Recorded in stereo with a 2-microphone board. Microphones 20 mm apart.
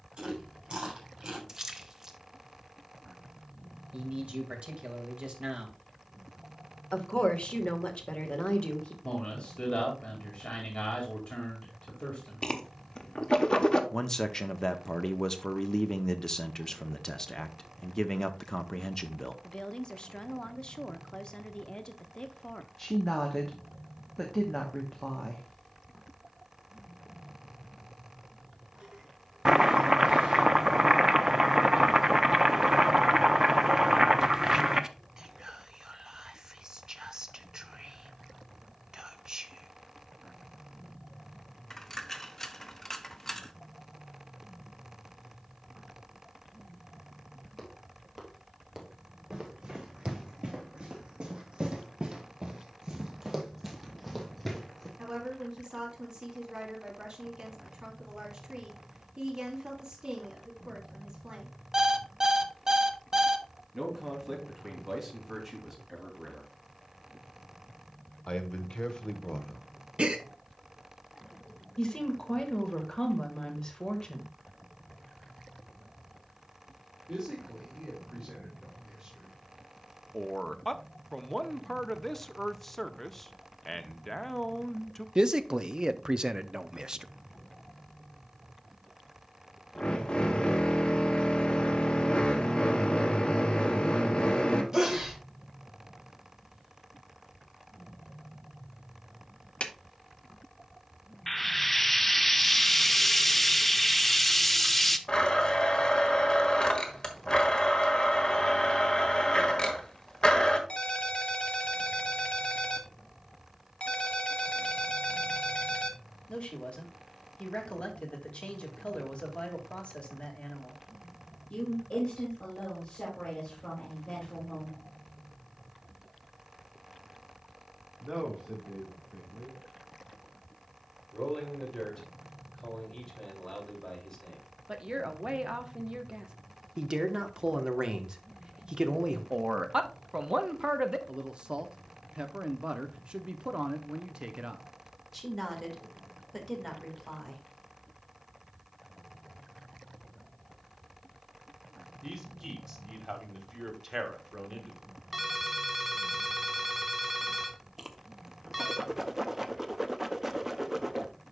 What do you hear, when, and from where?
0.2 s chewing: 55° right (ahead or behind), 3 m
1.5 s a splash: 30° right (ahead or behind), 0.9 m
3.9 s a man speaking: 65° right (ahead or behind), 1.9 m
6.9 s a woman speaking: 65° left (ahead or behind), 1.4 m
9.0 s a man speaking: 65° left (ahead or behind), 2.0 m
12.4 s a whoosh: 40° left (ahead or behind), 0.8 m
13.9 s a man speaking: 25° left (ahead or behind), 0.6 m
19.4 s a woman speaking: 45° left (ahead or behind), 0.8 m
22.8 s a woman speaking: 20° left (ahead or behind), 1.0 m
27.6 s a toilet flushing: 80° right, 4 m
29.4 s chopping: 30° right (ahead or behind), 0.6 m
35.2 s whispering: 35° right (ahead or behind), 0.6 m
41.7 s a dropped coin: 20° left (ahead or behind), 0.8 m
47.6 s footsteps: centre (ahead or behind), 2.5 m; by 50.2 s 50° right (ahead or behind), 1.9 m
49.3 s running footsteps: 50° right (ahead or behind), 4.5 m; by 54.9 s 10° left (ahead or behind), 2.5 m
55.0 s a woman speaking: 55° right (ahead or behind), 3 m
61.7 s an alarm clock: 30° right (ahead or behind), 0.7 m
63.7 s a man speaking: 20° right (ahead or behind), 2.5 m
68.3 s a man speaking: 45° left (ahead or behind), 1.1 m
70.0 s a gasp: 70° right (ahead or behind), 0.9 m
71.8 s a woman speaking: 35° left (ahead or behind), 1.7 m
77.1 s a man speaking: 60° right (ahead or behind), 2.5 m
80.1 s a man speaking: 10° left (ahead or behind), 0.6 m
85.2 s a man speaking: 40° right (ahead or behind), 0.5 m
89.8 s a drill: 65° left (ahead or behind), 1.3 m
94.7 s a sneeze: 25° right (ahead or behind), 1.7 m
99.6 s a clap: 60° left (ahead or behind), 0.9 m
101.3 s frying: 5° left (ahead or behind), 0.6 m
105.1 s a blender: 45° left (ahead or behind), 1.3 m
110.7 s a ringtone: 55° left (ahead or behind), 1.4 m
116.3 s a man speaking: 65° left (ahead or behind), 1.9 m
121.5 s a woman speaking: 40° left (ahead or behind), 3.5 m
128.0 s a man speaking: 40° right (ahead or behind), 1.7 m
131.1 s a man speaking: 25° left (ahead or behind), 2.5 m
134.7 s a woman speaking: 45° right (ahead or behind), 1.0 m
136.8 s a man speaking: 40° right (ahead or behind), 1.0 m
139.3 s a man speaking: 45° right (ahead or behind), 0.9 m
141.1 s a man speaking: 55° right (ahead or behind), 0.6 m
145.1 s a woman speaking: 10° right (ahead or behind), 1.7 m
152.0 s a man speaking: 30° right (ahead or behind), 1.6 m
155.1 s a ringtone: 10° right (ahead or behind), 1.7 m
157.8 s a whoosh: 15° right (ahead or behind), 0.6 m